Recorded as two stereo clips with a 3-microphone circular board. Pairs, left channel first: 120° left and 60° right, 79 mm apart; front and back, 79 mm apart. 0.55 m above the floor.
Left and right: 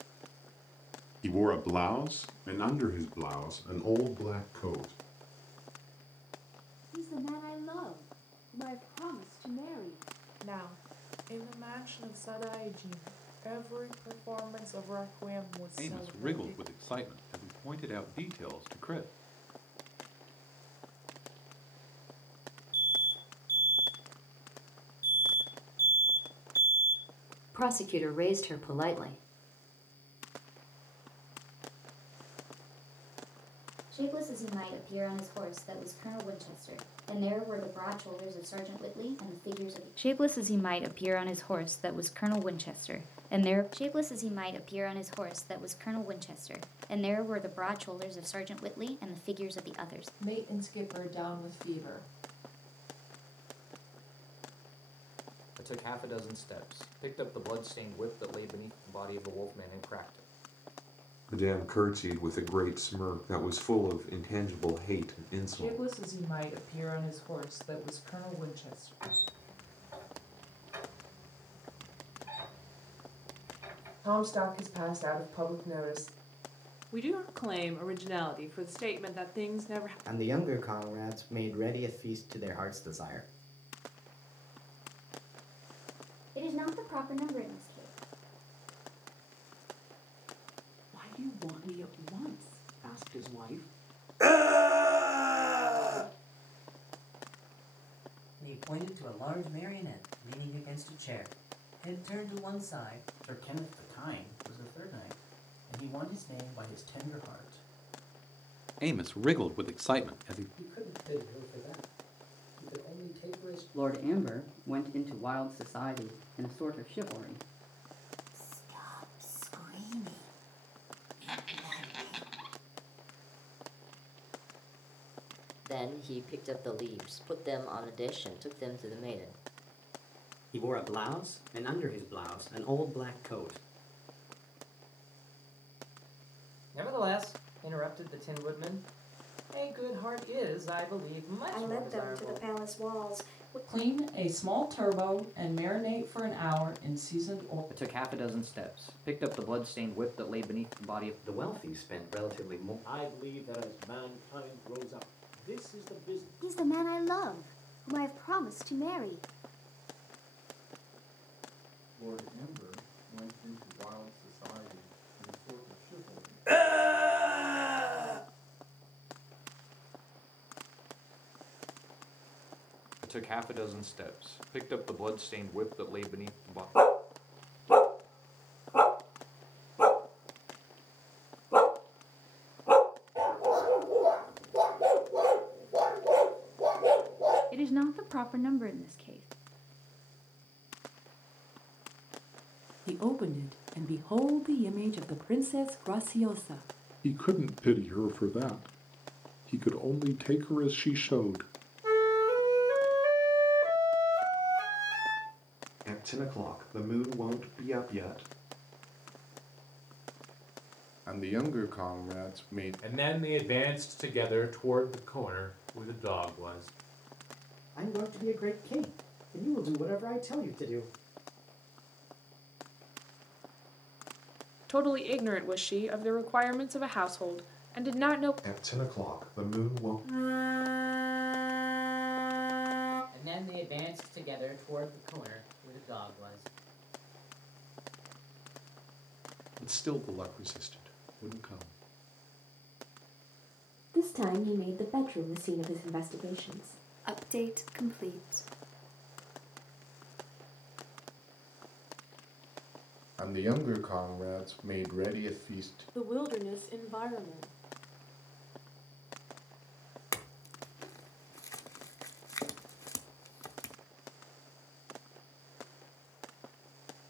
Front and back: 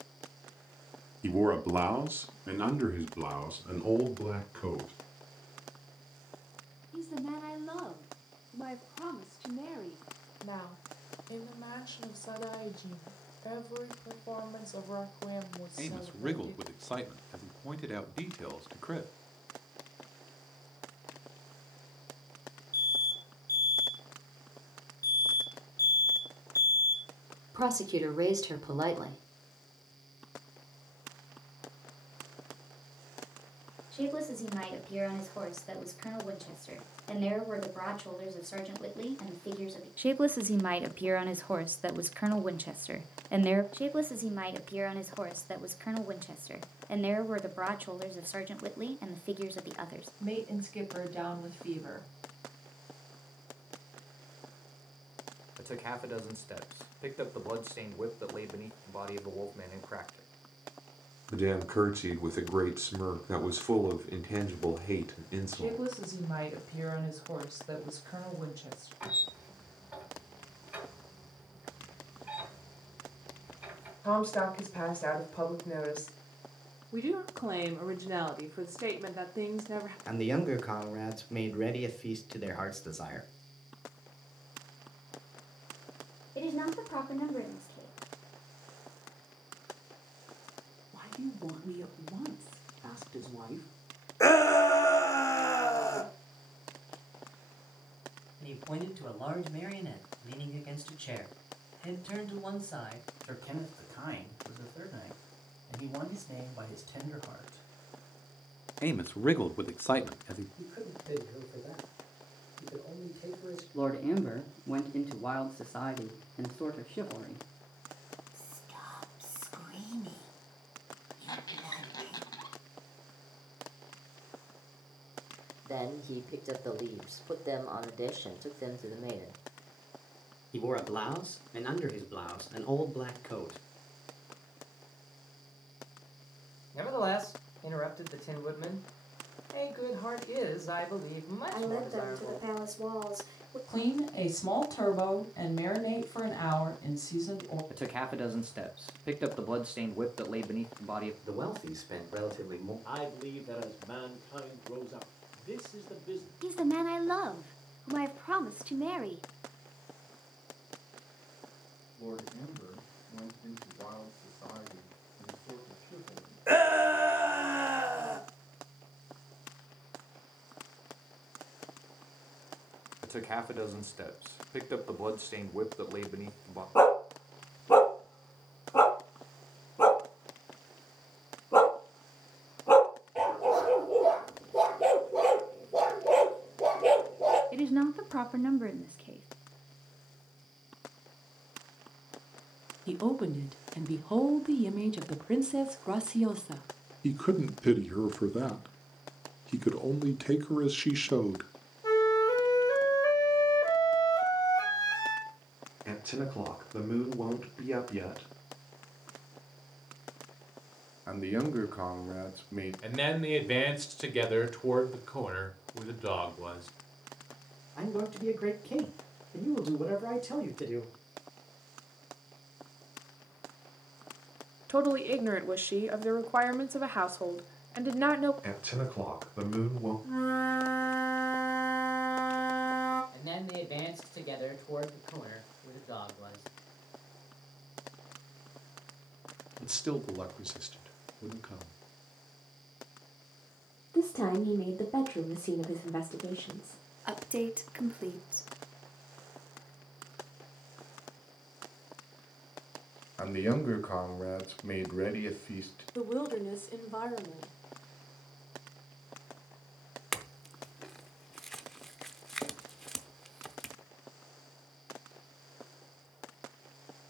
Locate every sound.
1.2 s a man speaking: 150° right, 1.2 m; by 4.9 s 110° left, 2 m
6.9 s a woman speaking: 90° left, 1.0 m
10.4 s a woman speaking: 5° right, 1.7 m
15.8 s a man speaking: 90° left, 0.9 m
22.7 s an alarm: 135° left, 1.2 m
27.5 s a woman speaking: 170° left, 1.7 m
33.9 s a woman speaking: 85° right, 2.5 m
40.0 s a woman speaking: 160° left, 0.6 m
43.7 s a woman speaking: 140° right, 0.9 m
50.2 s a woman speaking: 110° left, 2.5 m
55.6 s a man speaking: 125° left, 1.4 m
61.3 s a man speaking: 140° left, 1.3 m
65.5 s a woman speaking: 140° left, 2 m
69.0 s a squeak: 110° right, 3.5 m
74.0 s a woman speaking: 70° right, 3.5 m
76.9 s a woman speaking: 150° right, 1.1 m
80.1 s a man speaking: 85° right, 1.9 m
86.3 s a woman speaking: 35° right, 1.5 m
90.9 s a woman speaking: 130° right, 1.4 m
94.2 s a shout: 30° right, 1.9 m
98.4 s a man speaking: 75° left, 4 m
103.2 s a man speaking: 135° left, 4.5 m
108.8 s a man speaking: 20° left, 0.7 m
110.6 s a man speaking: 140° left, 4 m
113.7 s a man speaking: 60° left, 1.4 m
118.3 s whispering: 105° right, 3 m
121.2 s a squeak: 30° left, 1.1 m
125.7 s a man speaking: 145° right, 1.3 m
130.5 s a man speaking: 65° left, 1.7 m
136.7 s a man speaking: 35° right, 2 m
141.5 s a woman speaking: 155° right, 2.5 m
143.7 s a woman speaking: 30° right, 3 m
147.7 s a man speaking: 115° right, 0.8 m
151.2 s a man speaking: 175° right, 2.0 m
152.8 s a man speaking: 80° left, 1.6 m
156.4 s a woman speaking: 115° left, 0.8 m
162.0 s a man speaking: 45° right, 3 m
166.5 s a shout: 120° right, 2.5 m
173.0 s a man speaking: 130° right, 1.2 m
176.8 s a dog barking: 60° left, 2.5 m
183.2 s a dog barking: 95° right, 3 m
187.5 s a woman speaking: 125° right, 0.7 m
192.9 s a woman speaking: 105° right, 1.0 m
197.0 s a man speaking: 95° left, 0.6 m
201.8 s a flute: 30° right, 1.9 m
205.8 s a man speaking: 120° right, 1.5 m
211.1 s a man speaking: 145° right, 1.1 m
212.8 s a man speaking: 85° left, 2 m
217.8 s a man speaking: 90° left, 1.8 m
224.7 s a woman speaking: 140° right, 0.8 m
228.4 s a man speaking: 115° left, 2.5 m
230.0 s a flute: 60° left, 1.5 m
233.1 s a man speaking: 25° right, 2 m
239.6 s a man speaking: 120° right, 1.2 m
243.9 s a woman speaking: 40° right, 1.4 m
247.1 s a woman speaking: 120° right, 1.0 m
253.2 s a man speaking: 60° right, 2 m
255.9 s a woman speaking: 55° left, 1.5 m
260.1 s a clink: 85° left, 0.6 m